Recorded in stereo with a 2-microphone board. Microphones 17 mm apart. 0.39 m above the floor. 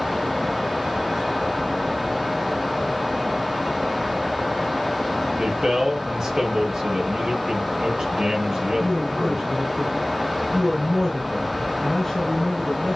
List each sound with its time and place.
5.4 s a man speaking: 55° right (ahead or behind), 7 m
8.8 s a man speaking: 5° right (ahead or behind), 5 m